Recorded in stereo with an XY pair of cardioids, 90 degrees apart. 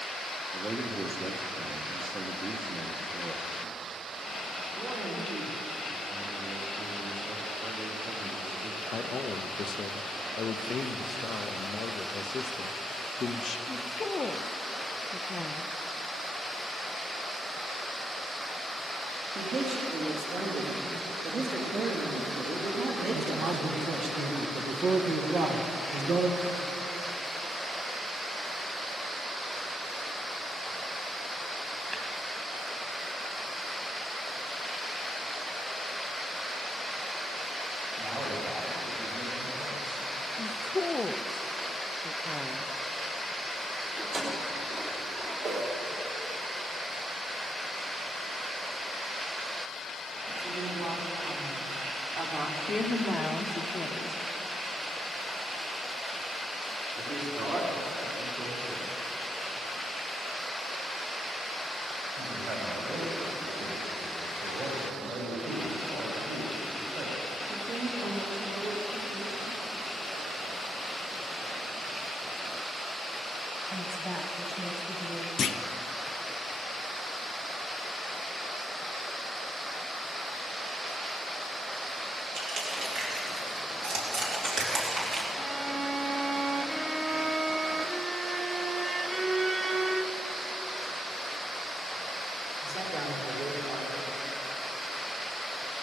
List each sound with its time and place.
0.5 s a man speaking: 35° right, 1.5 m
4.7 s a man speaking: 65° right, 3.5 m
8.9 s a man speaking: 55° left, 0.8 m
13.7 s a woman speaking: 35° left, 0.6 m
19.4 s a man speaking: 65° right, 3 m
23.1 s a man speaking: 65° right, 1.9 m
31.9 s tapping: 35° right, 2.5 m
38.0 s a man speaking: 45° right, 3 m
40.4 s a woman speaking: 25° left, 0.6 m
44.0 s keys jangling: 55° right, 3 m
45.4 s a whoosh: 55° right, 4.5 m
50.4 s a woman speaking: 60° right, 4.5 m
52.7 s a woman speaking: 45° left, 1.1 m
57.0 s a man speaking: 60° right, 4.5 m
62.2 s a man speaking: 60° right, 6.5 m
67.5 s a woman speaking: 65° right, 3 m
73.7 s a woman speaking: 10° right, 1.7 m
75.4 s a clunk: 55° left, 0.6 m
82.4 s crushing: 70° right, 3 m
85.4 s a violin: 25° right, 0.7 m
92.6 s a man speaking: 60° right, 4 m